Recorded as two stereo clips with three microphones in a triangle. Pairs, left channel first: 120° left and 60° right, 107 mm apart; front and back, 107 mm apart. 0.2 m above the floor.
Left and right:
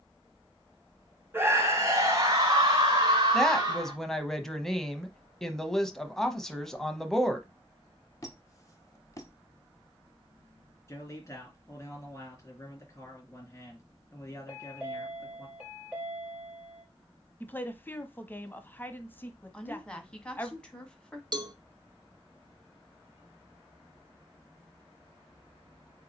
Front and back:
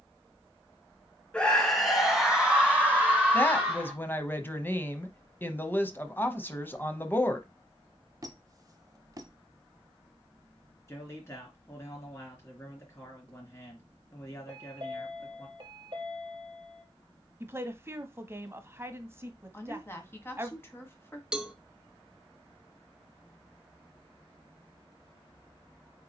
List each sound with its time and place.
1.3 s a scream: 55° right, 1.3 m; by 3.9 s 110° right, 3 m
3.3 s a woman speaking: 40° left, 1.1 m
8.2 s a squeak: 155° left, 1.1 m
10.9 s a man speaking: 60° left, 4.5 m
14.5 s a chime: 140° right, 3.5 m
17.4 s a woman speaking: 160° left, 1.0 m
19.5 s a woman speaking: 45° left, 1.8 m
21.3 s a cowbell: 100° right, 0.8 m